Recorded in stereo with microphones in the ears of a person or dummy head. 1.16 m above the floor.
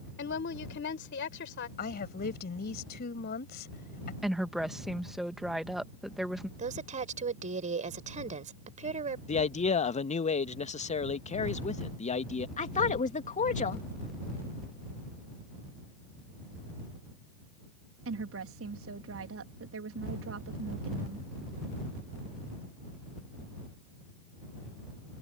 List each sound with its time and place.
0.2 s a woman speaking: 60° left (ahead or behind)
1.8 s a woman speaking: 50° left (ahead or behind)
4.2 s a woman speaking: 5° right (ahead or behind)
6.6 s a woman speaking: 45° right (ahead or behind)
9.3 s a man speaking: 35° left (ahead or behind)
12.6 s a woman speaking: 35° left (ahead or behind)
18.1 s a woman speaking: 75° right (ahead or behind)